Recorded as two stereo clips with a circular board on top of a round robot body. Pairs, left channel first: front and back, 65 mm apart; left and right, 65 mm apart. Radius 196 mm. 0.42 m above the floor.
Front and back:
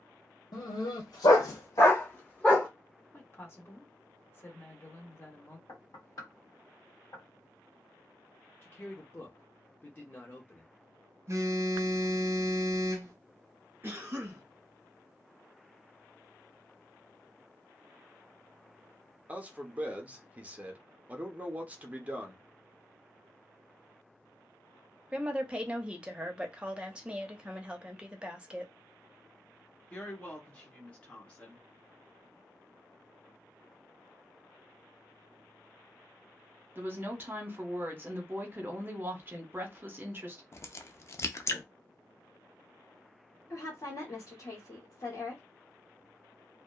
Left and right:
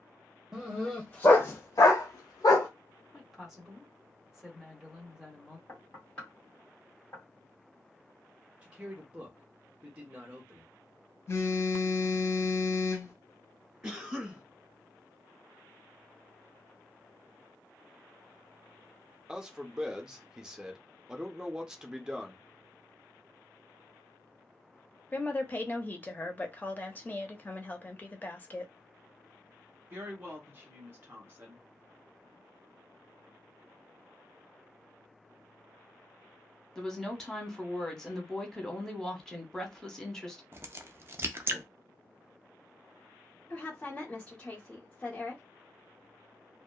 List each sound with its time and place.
0.5 s a dog barking: 5° right, 0.8 m; by 2.7 s 75° left, 1.1 m
3.1 s a woman speaking: 10° right, 1.6 m
5.7 s knocking: 25° left, 1.7 m
8.6 s a man speaking: 30° right, 1.0 m
11.3 s a phone buzzing: 135° left, 0.6 m
13.8 s a cough: 165° right, 1.5 m
19.3 s a man speaking: 155° right, 0.8 m
25.1 s a woman speaking: 120° left, 0.9 m
29.9 s a woman speaking: 60° right, 1.6 m
36.8 s a woman speaking: 165° left, 1.1 m
40.5 s a crack: 40° right, 0.6 m
43.5 s a woman speaking: 20° left, 1.5 m